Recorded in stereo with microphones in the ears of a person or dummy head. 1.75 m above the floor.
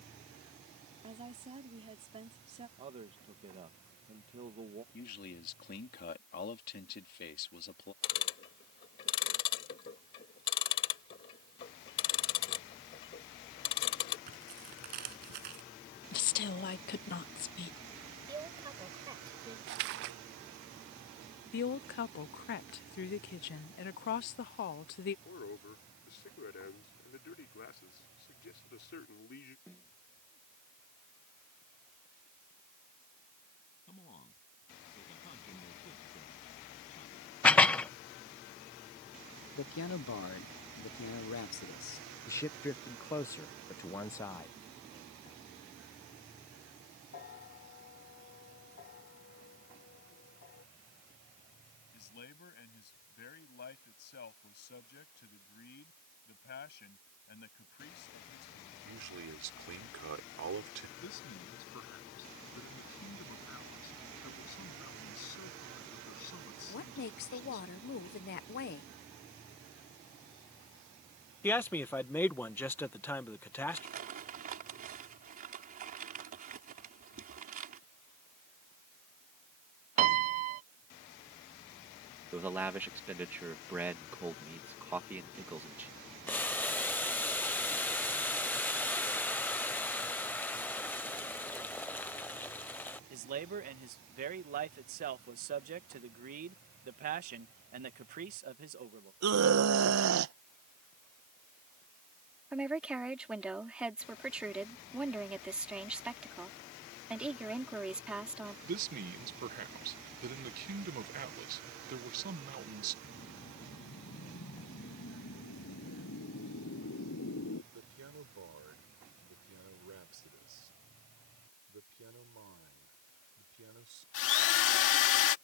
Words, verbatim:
As I said, we had spent several... Others took it up until the wall... Usually his clean-cut, olive-tinted face was a pl... Still, I could not speak. The old couple crept through the kitchen and across the hall to the... Moreover, the cigarette ends and the dirty glasses suggested a certain leisure... Come along. The piano bard, the piano rhapsodist. The ship drifted closer, but to one side. His labor and his very life itself was subject to the greed, the passion, and the caprice of his... Usually is clean-cut, olive tint. This means, perhaps, that in the kingdom of Alice, there were some mountains so high that their summits... What makes the water move in that way? He asked me if I'd made one just at the time of the catastrophe. There was a lavish expenditure of bread and cold meats, coffee and pickles and cheese. His labor and his very life itself was subject to the greed, the passion, and the caprice of his overlord. From every carriage window, heads were protruded, wondering at this strange spectacle, and eager inquiries passed on. This means, perhaps, that in the kingdom of Atlas, there were some mountains... The piano bard, the piano rhapsodist, the piano mime, the piano...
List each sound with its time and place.
1.0 s a woman speaking: 35° right (ahead or behind)
2.8 s a man speaking: 30° right (ahead or behind)
4.9 s a man speaking: 50° left (ahead or behind)
8.0 s ticking: 25° left (ahead or behind)
14.3 s tearing paper: 50° right (ahead or behind)
16.1 s a woman speaking: 55° left (ahead or behind)
18.3 s a woman speaking: 20° right (ahead or behind)
19.7 s a splash: 60° right (ahead or behind)
21.5 s a woman speaking: 50° left (ahead or behind)
25.2 s a man speaking: 55° left (ahead or behind)
29.7 s a snare drum: 10° left (ahead or behind)
33.9 s a man speaking: 40° left (ahead or behind)
37.4 s dishes clattering: 10° left (ahead or behind)
39.5 s a man speaking: 80° left
42.3 s a man speaking: 10° left (ahead or behind)
47.1 s a bell: 60° left (ahead or behind)
51.9 s a man speaking: 50° left (ahead or behind)
58.9 s a man speaking: 70° right (ahead or behind)
61.0 s a man speaking: 85° left
66.7 s a woman speaking: 50° left (ahead or behind)
71.4 s a man speaking: 10° left (ahead or behind)
73.7 s crumpling: 45° right (ahead or behind)
80.0 s a piano: 40° right (ahead or behind)
82.3 s a man speaking: 10° right (ahead or behind)
86.3 s boiling: 10° left (ahead or behind)
93.1 s a man speaking: 45° right (ahead or behind)
99.2 s a scream: 90° right
102.5 s a woman speaking: 5° right (ahead or behind)
108.7 s a man speaking: 50° right (ahead or behind)
113.0 s a whoosh: 80° left
117.7 s a man speaking: 70° right (ahead or behind)
124.1 s a drill: 70° left (ahead or behind)